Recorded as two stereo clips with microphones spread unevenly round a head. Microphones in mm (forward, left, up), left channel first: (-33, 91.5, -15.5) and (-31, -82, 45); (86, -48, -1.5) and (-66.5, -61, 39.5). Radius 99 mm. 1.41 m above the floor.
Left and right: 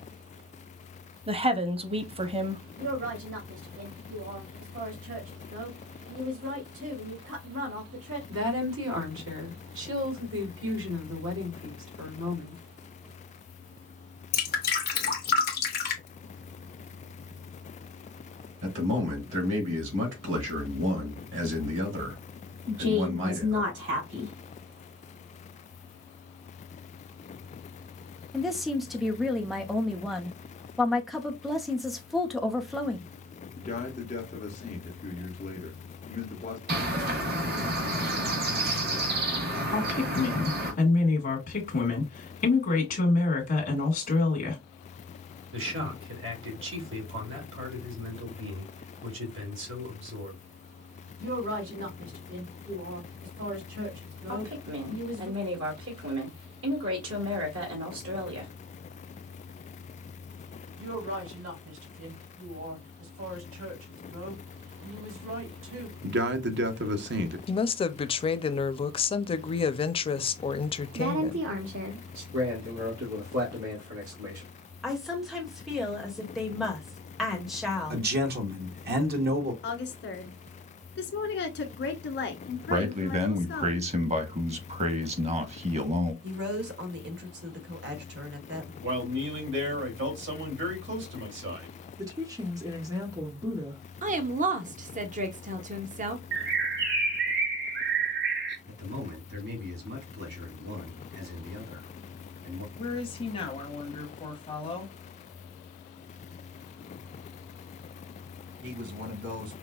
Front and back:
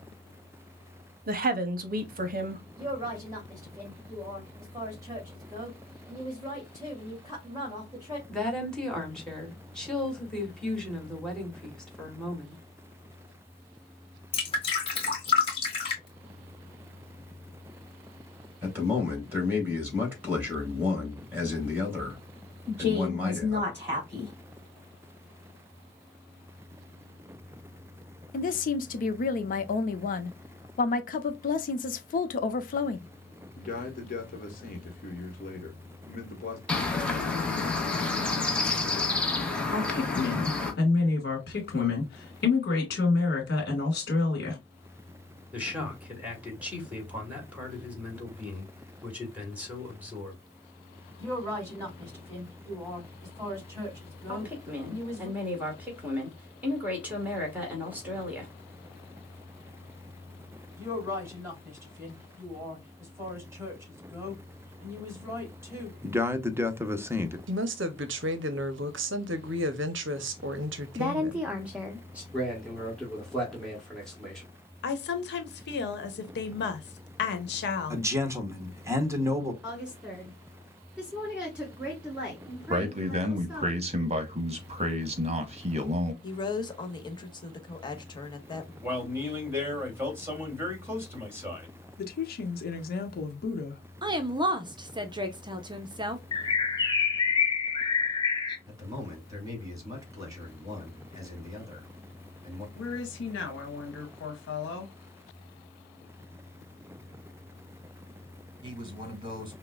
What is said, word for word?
The heavens weep for him. You're right enough, Mister Finn, you are, as far as churches go. And you was right, too, when you cut and run off the treadmill. That empty armchair chilled the effusion of the wedding feast for a moment. At the moment, there may be as much pleasure in one as in the other. Jane was not happy. And this seems to be really my only one, while my cup of blessings is full to overflowing. He died the death of a saint a few years later. Amid the blessed... Our picked men, and many of our picked women, immigrate to America and Australia. The shock had acted chiefly upon that part of his mental being which had been so absorbed. You're right enough, Mister Finn, you are, as far as churches go. Our picked men, was... and many of our picked women, immigrate to America and Australia. You're right enough, Mister Finn, you are, as far as churches go. And he was right, too. He died the death of a saint. He must have betrayed in her looks some degree of interest or entertainment. That empty armchair. Rand interrupted with a flat demand for an exclamation. I sometimes feel as if they must and shall. A gentleman and a noble. August third. This morning I took great delight in Rightly then we praise him by whose praise not he alone. He rose on the entrance of the coadjutor, and at that... While kneeling there, I felt someone very close to my side. The teachings and example of Buddha. I am lost, said Drakestail to himself. At the moment, there may be as much pleasure in one as in the other. And what... Where is he now, I wonder, poor fellow? He was one of those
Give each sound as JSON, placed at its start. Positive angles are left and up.
{"t": 1.3, "sound": "a woman speaking", "azimuth_deg": -145, "distance_m": 0.8}
{"t": 2.8, "sound": "a woman speaking", "azimuth_deg": -105, "distance_m": 2.5}
{"t": 8.3, "sound": "a woman speaking", "azimuth_deg": -80, "distance_m": 2.0}
{"t": 14.3, "sound": "dripping", "azimuth_deg": 65, "distance_m": 1.6}
{"t": 18.6, "sound": "a man speaking", "azimuth_deg": -95, "distance_m": 3.0}
{"t": 22.7, "sound": "a woman speaking", "azimuth_deg": -100, "distance_m": 3.0}
{"t": 28.3, "sound": "a woman speaking", "azimuth_deg": 10, "distance_m": 0.7}
{"t": 33.5, "sound": "a man speaking", "azimuth_deg": 45, "distance_m": 1.2}
{"t": 36.7, "sound": "a bird", "azimuth_deg": -85, "distance_m": 1.0}
{"t": 39.7, "sound": "a woman speaking", "azimuth_deg": 40, "distance_m": 1.9}
{"t": 45.5, "sound": "a man speaking", "azimuth_deg": -95, "distance_m": 2.0}
{"t": 51.2, "sound": "a woman speaking", "azimuth_deg": -105, "distance_m": 3.0}
{"t": 54.3, "sound": "a woman speaking", "azimuth_deg": -95, "distance_m": 1.7}
{"t": 60.8, "sound": "a woman speaking", "azimuth_deg": -100, "distance_m": 2.5}
{"t": 66.0, "sound": "a man speaking", "azimuth_deg": -105, "distance_m": 0.8}
{"t": 67.5, "sound": "a woman speaking", "azimuth_deg": 150, "distance_m": 0.5}
{"t": 71.0, "sound": "a woman speaking", "azimuth_deg": -95, "distance_m": 0.8}
{"t": 72.3, "sound": "a man speaking", "azimuth_deg": -80, "distance_m": 1.6}
{"t": 74.8, "sound": "a woman speaking", "azimuth_deg": -5, "distance_m": 1.0}
{"t": 77.9, "sound": "a man speaking", "azimuth_deg": -105, "distance_m": 0.9}
{"t": 79.6, "sound": "a woman speaking", "azimuth_deg": 100, "distance_m": 1.5}
{"t": 82.7, "sound": "a man speaking", "azimuth_deg": -135, "distance_m": 1.0}
{"t": 86.2, "sound": "a woman speaking", "azimuth_deg": -60, "distance_m": 1.3}
{"t": 88.8, "sound": "a man speaking", "azimuth_deg": -100, "distance_m": 2.0}
{"t": 92.0, "sound": "a woman speaking", "azimuth_deg": -15, "distance_m": 0.8}
{"t": 94.0, "sound": "a woman speaking", "azimuth_deg": -120, "distance_m": 0.6}
{"t": 96.3, "sound": "a bird", "azimuth_deg": -45, "distance_m": 0.9}
{"t": 98.7, "sound": "a man speaking", "azimuth_deg": -110, "distance_m": 2.5}
{"t": 102.8, "sound": "a woman speaking", "azimuth_deg": 20, "distance_m": 1.3}
{"t": 108.6, "sound": "a man speaking", "azimuth_deg": -115, "distance_m": 2.0}